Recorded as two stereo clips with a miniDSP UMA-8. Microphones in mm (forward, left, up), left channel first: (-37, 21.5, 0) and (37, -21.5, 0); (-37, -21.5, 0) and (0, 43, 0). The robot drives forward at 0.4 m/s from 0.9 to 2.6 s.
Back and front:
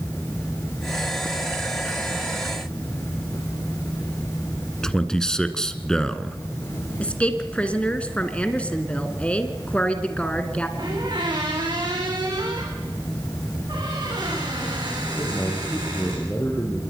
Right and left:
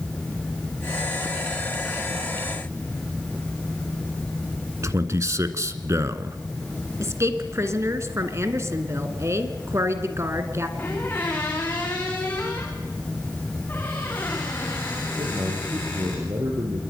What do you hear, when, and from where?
4.8 s a man speaking: 70° left, 1.4 m
7.0 s a woman speaking: 80° left, 2 m
10.8 s a squeak: 60° right, 5.5 m
15.2 s a man speaking: 85° left, 4.5 m